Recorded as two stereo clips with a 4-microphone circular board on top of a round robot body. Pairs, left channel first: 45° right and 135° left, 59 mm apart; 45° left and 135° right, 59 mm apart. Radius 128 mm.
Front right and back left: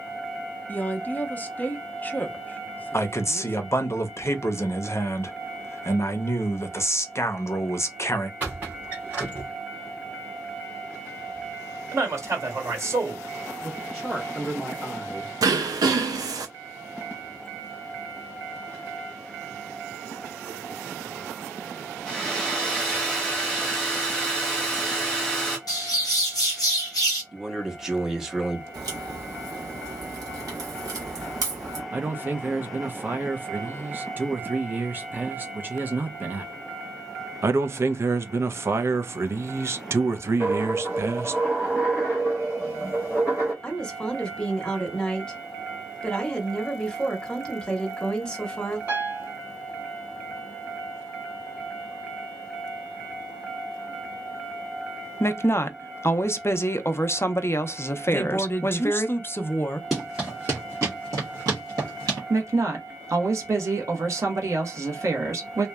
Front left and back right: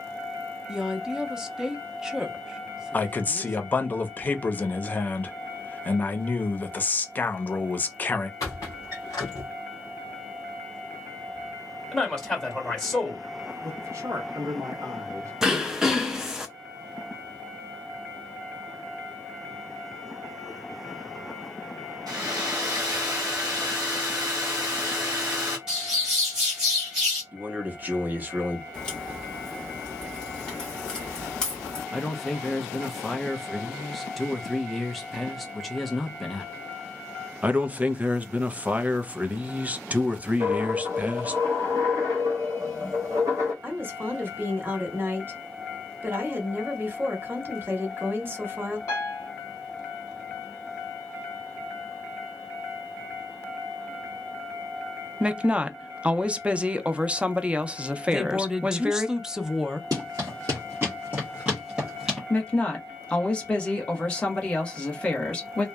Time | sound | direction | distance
0.7 | a woman speaking | 65° right | 0.8 m
2.9 | a man speaking | 10° right | 0.7 m
8.4 | a squeak | 75° left | 0.9 m
11.9 | a man speaking | 120° left | 1.8 m
13.6 | a man speaking | 140° right | 1.0 m
15.4 | throat clearing | 145° left | 0.5 m
22.1 | a hair dryer | 120° right | 1.1 m
25.7 | a bird | 55° right | 1.0 m
27.3 | a man speaking | 150° right | 1.0 m
28.7 | a crack | 120° left | 1.2 m
31.9 | a man speaking | 130° left | 0.7 m
37.4 | a man speaking | 165° left | 0.6 m
40.4 | a dropped coin | 150° right | 0.6 m
43.6 | a woman speaking | 115° right | 1.1 m
48.9 | a piano | 80° left | 1.5 m
55.2 | a woman speaking | 70° right | 0.5 m
58.1 | a woman speaking | 60° right | 0.6 m
59.9 | running footsteps | 140° right | 1.0 m
62.3 | a woman speaking | 115° left | 0.9 m